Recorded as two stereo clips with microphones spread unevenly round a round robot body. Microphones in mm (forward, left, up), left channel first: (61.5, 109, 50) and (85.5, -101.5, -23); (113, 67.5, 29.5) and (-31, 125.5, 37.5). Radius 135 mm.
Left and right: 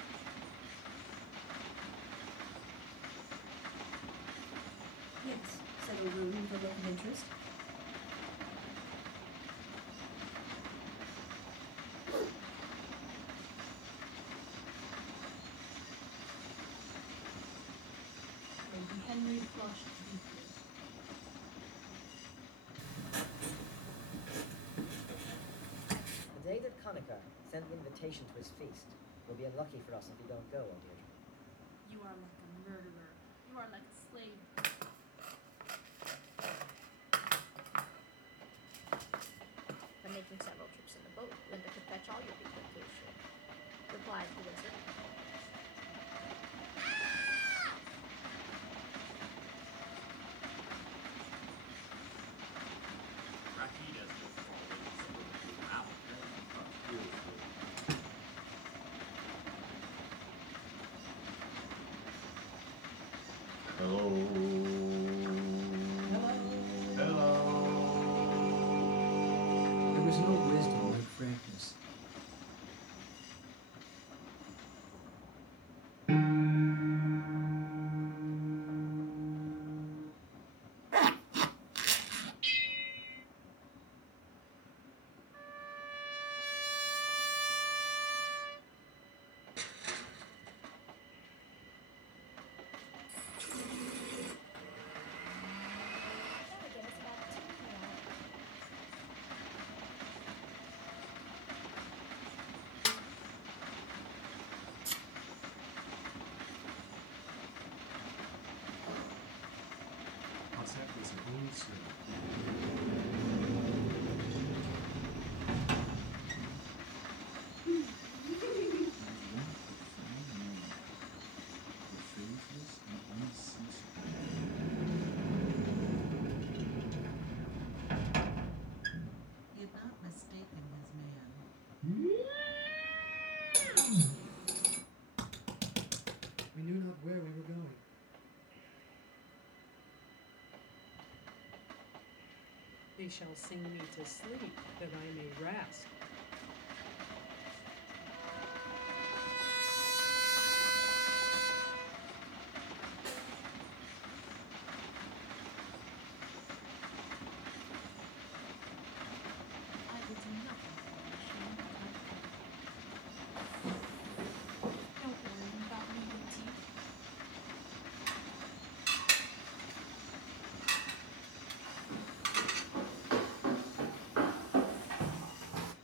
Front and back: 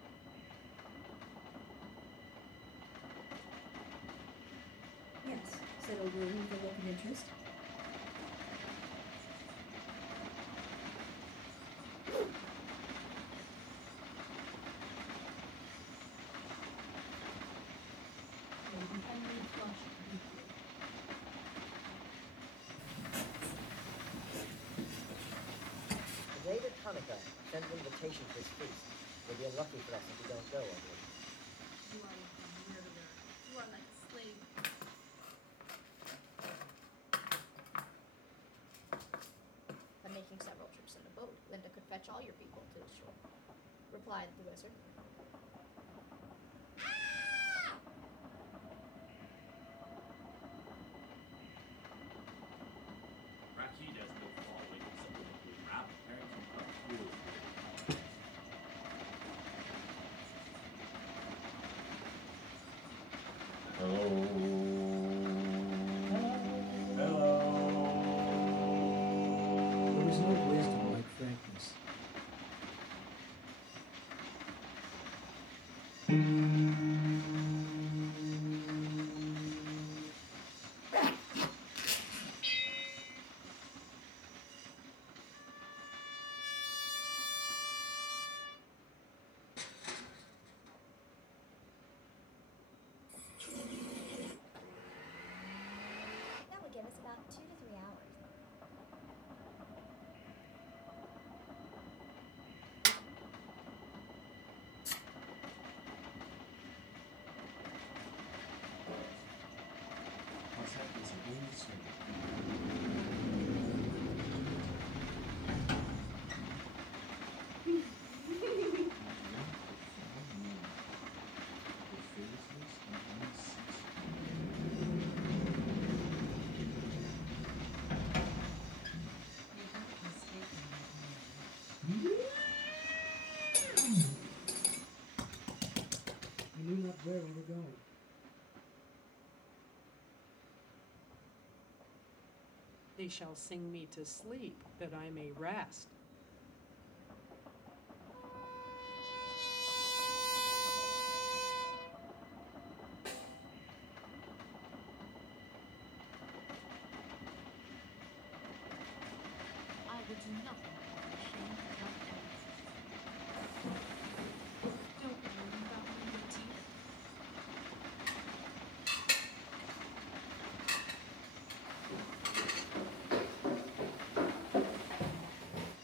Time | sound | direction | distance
5.2 | a woman speaking | 60° right | 3.5 m
12.0 | a whoosh | 45° right | 4 m
18.7 | a woman speaking | 65° right | 1.6 m
22.8 | writing | 70° right | 4 m
26.4 | a man speaking | 80° left | 1.4 m
31.9 | a woman speaking | 10° right | 2.5 m
34.6 | scissors | 45° right | 0.5 m
40.0 | a woman speaking | 5° right | 1.4 m
46.8 | a scream | 65° right | 5 m
53.5 | a man speaking | 65° right | 4.5 m
57.8 | a door slam | 75° right | 4 m
63.7 | singing | 85° right | 2.0 m
69.9 | a man speaking | 55° right | 3.5 m
76.1 | a piano | 75° right | 6.5 m
80.9 | a zipper | 55° right | 0.9 m
82.4 | a bell | 60° right | 5 m
85.3 | a trumpet | 10° right | 3 m
89.6 | crushing | 45° right | 1.2 m
93.1 | a running tap | 80° right | 1.7 m
94.4 | a blender | 70° right | 5 m
96.5 | a woman speaking | 30° left | 2 m
102.8 | a snare drum | 165° left | 0.6 m
104.8 | a thud | 20° right | 1.3 m
108.9 | an explosion | 70° right | 4.5 m
110.5 | a man speaking | 80° right | 3 m
112.1 | a sliding door | 45° right | 2 m
117.7 | laughter | 155° left | 1.4 m
119.0 | a man speaking | 70° right | 5 m
124.0 | a sliding door | 50° right | 1.3 m
129.5 | a woman speaking | 75° right | 4 m
131.8 | a scream | 85° right | 3.5 m
133.5 | cutlery clinking | 25° right | 2.5 m
135.2 | a clap | 35° right | 3 m
136.5 | a man speaking | 80° right | 5.5 m
143.0 | a woman speaking | 75° left | 1.0 m
148.1 | a trumpet | 70° right | 6 m
153.1 | a snare drum | 60° right | 4.5 m
159.9 | a woman speaking | 55° left | 1.8 m
163.4 | footsteps | 5° left | 1.3 m
165.0 | a woman speaking | 5° right | 2.5 m
168.1 | dishes clattering | 55° right | 1.9 m
171.7 | footsteps | 55° right | 5 m